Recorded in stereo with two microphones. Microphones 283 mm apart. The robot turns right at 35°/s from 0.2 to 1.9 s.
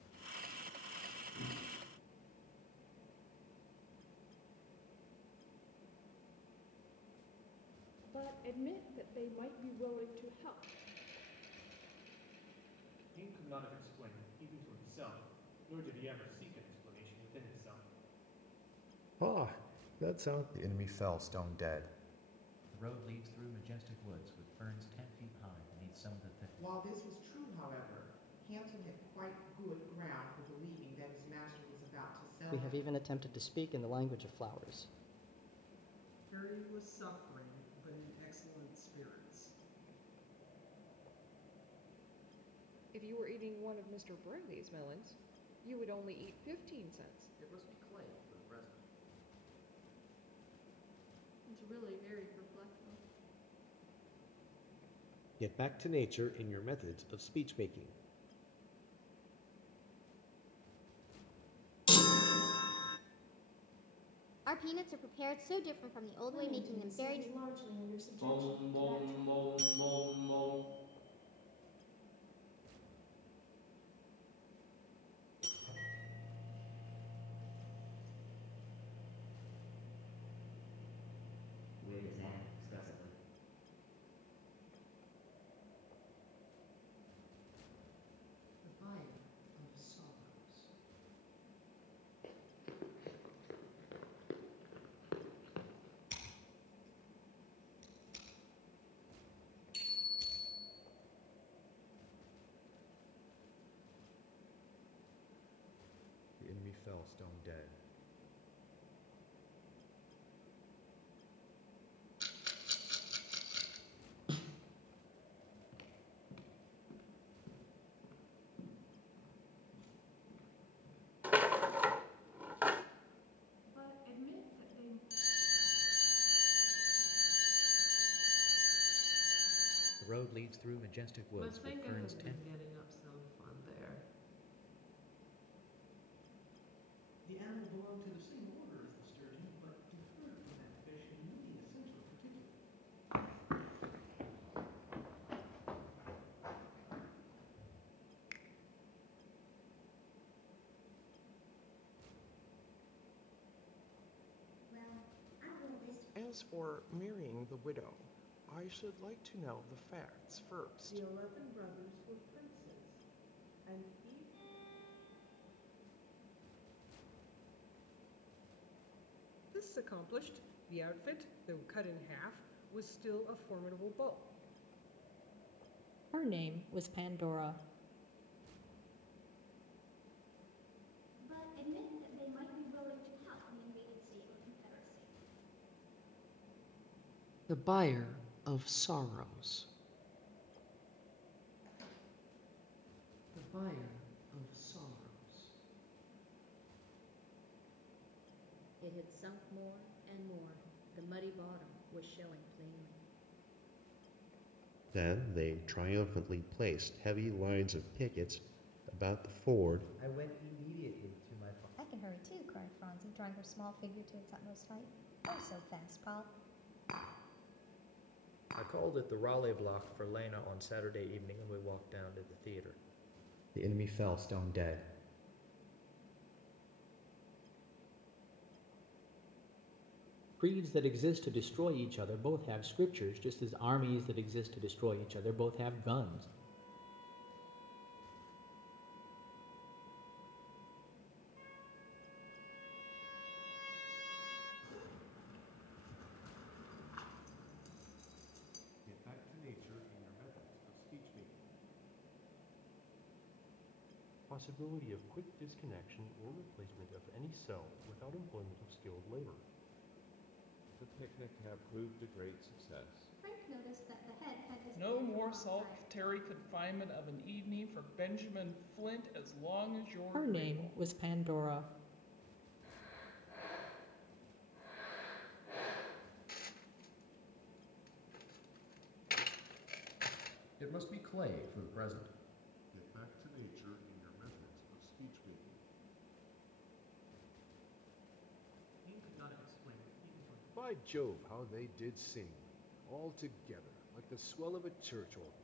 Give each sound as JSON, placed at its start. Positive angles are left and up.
{"t": 1.3, "sound": "a whoosh", "side_deg": 60, "distance_m": 8.0}
{"t": 8.1, "sound": "a woman speaking", "side_deg": 25, "distance_m": 1.5}
{"t": 10.6, "sound": "a rattle", "side_deg": -65, "distance_m": 6.5}
{"t": 13.2, "sound": "a man speaking", "side_deg": -5, "distance_m": 9.0}
{"t": 19.2, "sound": "a man speaking", "side_deg": -30, "distance_m": 0.9}
{"t": 20.5, "sound": "a man speaking", "side_deg": -10, "distance_m": 1.3}
{"t": 22.7, "sound": "a man speaking", "side_deg": 0, "distance_m": 2.5}
{"t": 26.6, "sound": "a woman speaking", "side_deg": 30, "distance_m": 7.0}
{"t": 32.5, "sound": "a man speaking", "side_deg": 15, "distance_m": 0.8}
{"t": 36.3, "sound": "a woman speaking", "side_deg": 70, "distance_m": 5.0}
{"t": 42.9, "sound": "a woman speaking", "side_deg": -30, "distance_m": 1.0}
{"t": 47.4, "sound": "a man speaking", "side_deg": 0, "distance_m": 6.5}
{"t": 51.5, "sound": "a woman speaking", "side_deg": 0, "distance_m": 5.5}
{"t": 55.4, "sound": "a man speaking", "side_deg": 20, "distance_m": 0.8}
{"t": 61.9, "sound": "a chime", "side_deg": 15, "distance_m": 0.5}
{"t": 64.5, "sound": "a woman speaking", "side_deg": 15, "distance_m": 0.8}
{"t": 66.3, "sound": "a woman speaking", "side_deg": 10, "distance_m": 9.0}
{"t": 68.2, "sound": "singing", "side_deg": 70, "distance_m": 6.5}
{"t": 69.6, "sound": "a bell", "side_deg": -25, "distance_m": 6.5}
{"t": 75.6, "sound": "a microwave", "side_deg": -50, "distance_m": 8.5}
{"t": 81.8, "sound": "a man speaking", "side_deg": 50, "distance_m": 6.5}
{"t": 88.6, "sound": "a woman speaking", "side_deg": 75, "distance_m": 6.5}
{"t": 92.2, "sound": "running footsteps", "side_deg": 25, "distance_m": 3.5}
{"t": 96.1, "sound": "scissors", "side_deg": -40, "distance_m": 4.5}
{"t": 99.7, "sound": "a bicycle bell", "side_deg": 55, "distance_m": 8.0}
{"t": 106.4, "sound": "a man speaking", "side_deg": 40, "distance_m": 1.0}
{"t": 112.2, "sound": "a rattle", "side_deg": -40, "distance_m": 1.8}
{"t": 114.3, "sound": "a snare drum", "side_deg": -15, "distance_m": 2.0}
{"t": 115.7, "sound": "footsteps", "side_deg": 55, "distance_m": 3.0}
{"t": 121.2, "sound": "a rattle", "side_deg": -5, "distance_m": 0.7}
{"t": 123.7, "sound": "a woman speaking", "side_deg": 65, "distance_m": 5.0}
{"t": 125.1, "sound": "a bell", "side_deg": 45, "distance_m": 2.0}
{"t": 130.0, "sound": "a man speaking", "side_deg": 30, "distance_m": 1.0}
{"t": 131.4, "sound": "a woman speaking", "side_deg": 0, "distance_m": 5.0}
{"t": 137.2, "sound": "a man speaking", "side_deg": 85, "distance_m": 9.0}
{"t": 143.1, "sound": "footsteps", "side_deg": -75, "distance_m": 1.6}
{"t": 148.3, "sound": "a finger snap", "side_deg": 50, "distance_m": 1.1}
{"t": 154.7, "sound": "a woman speaking", "side_deg": 40, "distance_m": 9.0}
{"t": 156.2, "sound": "a woman speaking", "side_deg": 0, "distance_m": 0.9}
{"t": 160.9, "sound": "a woman speaking", "side_deg": -45, "distance_m": 2.0}
{"t": 164.3, "sound": "a violin", "side_deg": 70, "distance_m": 4.5}
{"t": 169.5, "sound": "a woman speaking", "side_deg": 55, "distance_m": 1.3}
{"t": 176.1, "sound": "a woman speaking", "side_deg": -20, "distance_m": 0.9}
{"t": 181.2, "sound": "a woman speaking", "side_deg": -65, "distance_m": 6.0}
{"t": 187.5, "sound": "a woman speaking", "side_deg": 0, "distance_m": 0.8}
{"t": 191.7, "sound": "a microwave", "side_deg": 10, "distance_m": 7.0}
{"t": 193.3, "sound": "a woman speaking", "side_deg": -10, "distance_m": 5.5}
{"t": 198.8, "sound": "a woman speaking", "side_deg": -40, "distance_m": 1.3}
{"t": 204.9, "sound": "a man speaking", "side_deg": -30, "distance_m": 0.9}
{"t": 210.0, "sound": "a man speaking", "side_deg": 45, "distance_m": 1.8}
{"t": 211.8, "sound": "a woman speaking", "side_deg": 15, "distance_m": 1.8}
{"t": 215.2, "sound": "a chime", "side_deg": 80, "distance_m": 5.0}
{"t": 218.6, "sound": "a man speaking", "side_deg": 40, "distance_m": 1.2}
{"t": 223.6, "sound": "a man speaking", "side_deg": -30, "distance_m": 1.0}
{"t": 230.4, "sound": "a man speaking", "side_deg": -20, "distance_m": 0.9}
{"t": 236.4, "sound": "a violin", "side_deg": -70, "distance_m": 3.5}
{"t": 241.4, "sound": "a trumpet", "side_deg": -25, "distance_m": 3.5}
{"t": 244.6, "sound": "a zipper", "side_deg": 70, "distance_m": 3.0}
{"t": 248.9, "sound": "a man speaking", "side_deg": -5, "distance_m": 3.5}
{"t": 254.3, "sound": "a man speaking", "side_deg": 5, "distance_m": 1.5}
{"t": 260.8, "sound": "a man speaking", "side_deg": 15, "distance_m": 1.0}
{"t": 263.2, "sound": "a woman speaking", "side_deg": -10, "distance_m": 4.5}
{"t": 264.8, "sound": "a woman speaking", "side_deg": 30, "distance_m": 1.9}
{"t": 270.1, "sound": "a woman speaking", "side_deg": -20, "distance_m": 1.1}
{"t": 272.6, "sound": "breathing", "side_deg": 5, "distance_m": 8.5}
{"t": 276.3, "sound": "dishes clattering", "side_deg": 30, "distance_m": 0.8}
{"t": 280.6, "sound": "a man speaking", "side_deg": 40, "distance_m": 1.9}
{"t": 282.7, "sound": "a man speaking", "side_deg": -55, "distance_m": 3.5}
{"t": 288.9, "sound": "a man speaking", "side_deg": -75, "distance_m": 4.5}
{"t": 290.6, "sound": "a man speaking", "side_deg": 5, "distance_m": 0.8}